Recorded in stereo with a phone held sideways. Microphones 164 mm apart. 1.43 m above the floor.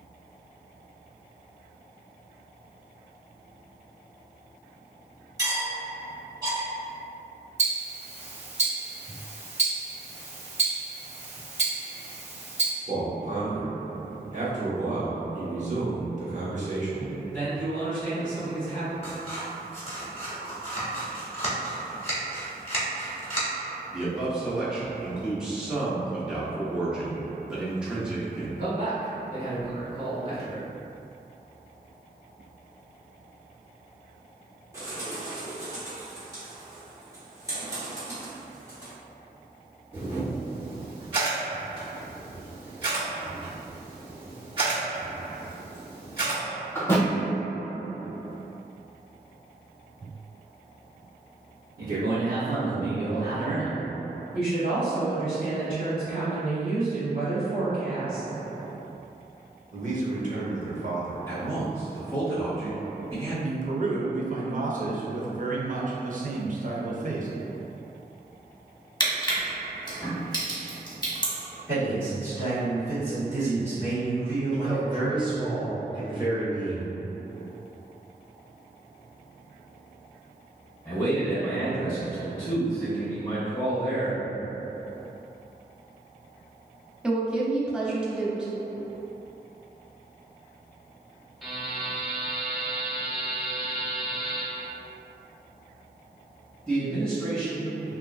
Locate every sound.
5.4 s cutlery clinking: 20° right (ahead or behind), 1.9 m
7.6 s ticking: 40° right (ahead or behind), 1.2 m
12.9 s a man speaking: 45° right (ahead or behind), 1.0 m
17.3 s a man speaking: 15° left (ahead or behind), 1.5 m
19.0 s scissors: 35° left (ahead or behind), 1.0 m
23.9 s a man speaking: 5° right (ahead or behind), 0.9 m
28.6 s a man speaking: 35° right (ahead or behind), 1.6 m
34.7 s a bird: 20° right (ahead or behind), 1.1 m
39.9 s a camera shutter: 30° right (ahead or behind), 1.4 m
46.8 s a thud: 15° left (ahead or behind), 1.7 m
51.8 s a man speaking: 60° right (ahead or behind), 0.6 m
54.3 s a woman speaking: 65° right (ahead or behind), 1.2 m
59.7 s a man speaking: 45° right (ahead or behind), 0.7 m
61.3 s a man speaking: 20° left (ahead or behind), 2.0 m
63.4 s a man speaking: 50° right (ahead or behind), 0.5 m
69.0 s crushing: 25° left (ahead or behind), 0.9 m
71.7 s a man speaking: 20° right (ahead or behind), 1.8 m
74.5 s a man speaking: 25° right (ahead or behind), 0.9 m
80.8 s a man speaking: 15° left (ahead or behind), 1.1 m
87.0 s a woman speaking: 5° right (ahead or behind), 0.6 m
91.4 s a buzzer: centre (ahead or behind), 1.2 m
96.7 s a man speaking: 5° left (ahead or behind), 1.9 m